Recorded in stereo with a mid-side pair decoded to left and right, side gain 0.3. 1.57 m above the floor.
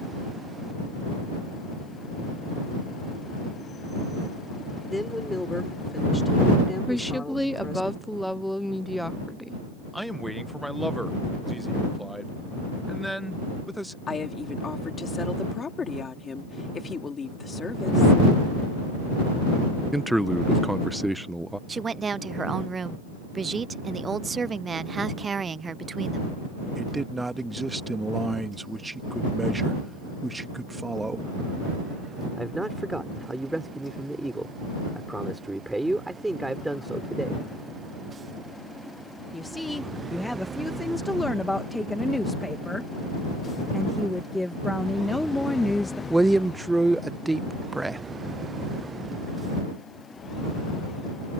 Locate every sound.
4.9 s a woman speaking: 15° left; by 7.9 s 35° left
6.9 s a woman speaking: 5° left
9.9 s a man speaking: straight ahead
14.1 s a woman speaking: 55° left
19.9 s a man speaking: 10° right
21.7 s a woman speaking: 50° right
26.8 s a man speaking: 30° right
32.4 s a man speaking: 20° right
39.3 s a woman speaking: 15° left
46.1 s a woman speaking: 20° right